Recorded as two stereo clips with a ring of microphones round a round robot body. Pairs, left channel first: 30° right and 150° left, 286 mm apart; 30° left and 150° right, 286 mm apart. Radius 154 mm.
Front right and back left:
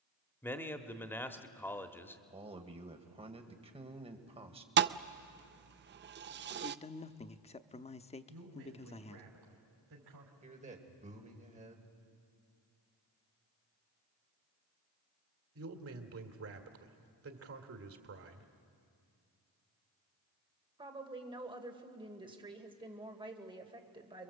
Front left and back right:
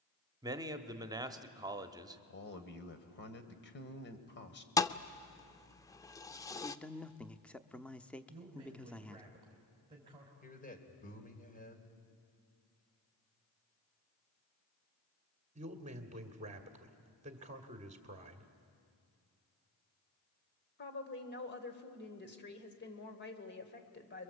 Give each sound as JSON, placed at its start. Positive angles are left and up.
{"t": 0.4, "sound": "a man speaking", "azimuth_deg": -100, "distance_m": 1.2}
{"t": 2.3, "sound": "a man speaking", "azimuth_deg": 80, "distance_m": 1.9}
{"t": 4.8, "sound": "a thud", "azimuth_deg": 105, "distance_m": 0.5}
{"t": 6.6, "sound": "a man speaking", "azimuth_deg": -50, "distance_m": 0.8}
{"t": 8.3, "sound": "a man speaking", "azimuth_deg": 140, "distance_m": 3.0}
{"t": 10.4, "sound": "a man speaking", "azimuth_deg": 90, "distance_m": 2.5}
{"t": 15.6, "sound": "a man speaking", "azimuth_deg": 150, "distance_m": 2.0}
{"t": 20.8, "sound": "a woman speaking", "azimuth_deg": 80, "distance_m": 2.0}